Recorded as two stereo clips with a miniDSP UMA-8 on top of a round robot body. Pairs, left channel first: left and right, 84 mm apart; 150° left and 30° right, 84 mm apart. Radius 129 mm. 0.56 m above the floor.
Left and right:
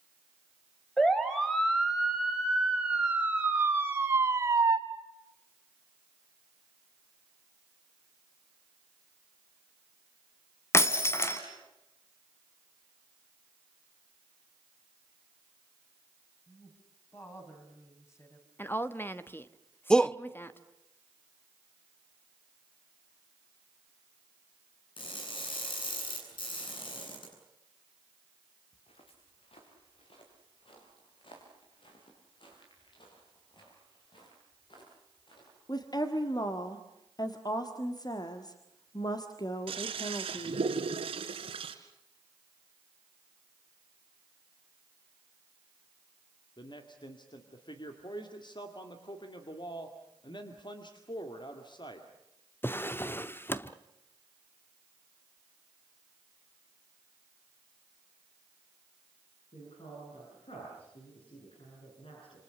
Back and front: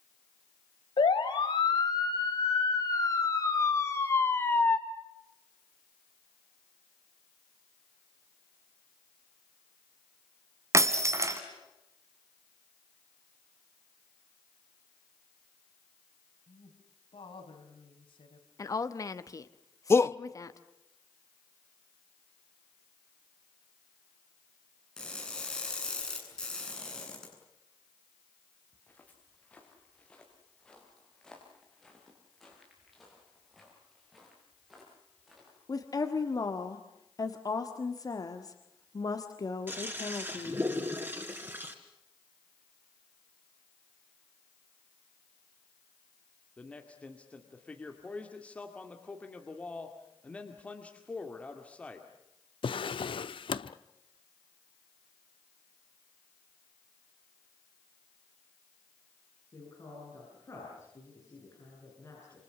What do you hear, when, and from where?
1.0 s a siren: 170° left, 3.5 m; by 4.8 s 140° right, 2.5 m
10.7 s breaking glass: 30° left, 1.6 m
16.5 s a woman speaking: 150° left, 5.5 m
18.6 s a woman speaking: 140° left, 1.3 m
19.9 s a shout: 165° left, 0.7 m
25.0 s crushing: 70° left, 8.5 m
28.7 s footsteps: 80° left, 5.5 m; by 36.2 s 55° left, 13 m
35.7 s a woman speaking: 115° left, 1.8 m
39.7 s a toilet flushing: 95° right, 2.5 m
46.6 s a man speaking: 75° left, 2.5 m
52.6 s a drawer: 155° left, 0.9 m
59.5 s a woman speaking: 95° left, 9 m